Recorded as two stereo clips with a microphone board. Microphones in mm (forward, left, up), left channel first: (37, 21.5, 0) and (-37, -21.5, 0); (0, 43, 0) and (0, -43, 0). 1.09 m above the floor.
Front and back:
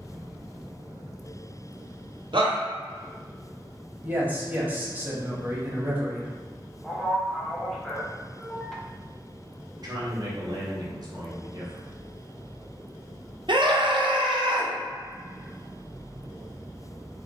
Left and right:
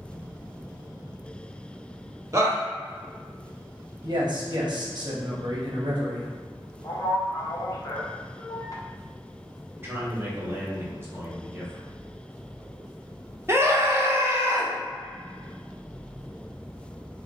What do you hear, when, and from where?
2.3 s a shout: 140° right, 0.9 m
4.0 s a man speaking: 85° right, 0.8 m
6.8 s a man speaking: 110° left, 0.8 m
9.8 s a man speaking: 145° right, 0.9 m
13.5 s a scream: 150° right, 0.7 m